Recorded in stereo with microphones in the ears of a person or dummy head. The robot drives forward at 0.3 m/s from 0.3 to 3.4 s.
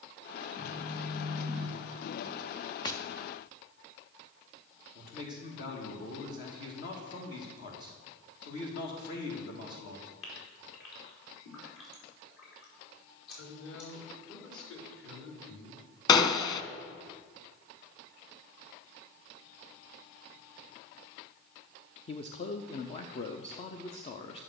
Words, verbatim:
What makes him valuable is that he is not from these parts, so he is not afraid of the Musclot. And now, let's get kind of deep. He was clothed in a black robe spotted with stars.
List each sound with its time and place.
0.6 s a phone buzzing: 45° left (ahead or behind), 5 m; by 2.4 s 40° left (ahead or behind), 5.5 m
2.9 s tapping: 20° left (ahead or behind), 0.5 m
5.0 s a man speaking: 60° left (ahead or behind), 2.5 m
10.2 s a gasp: 85° left, 4.5 m
13.4 s a woman speaking: 85° left, 4 m
16.1 s a gunshot: 20° left (ahead or behind), 0.8 m
22.1 s a man speaking: 35° left (ahead or behind), 0.6 m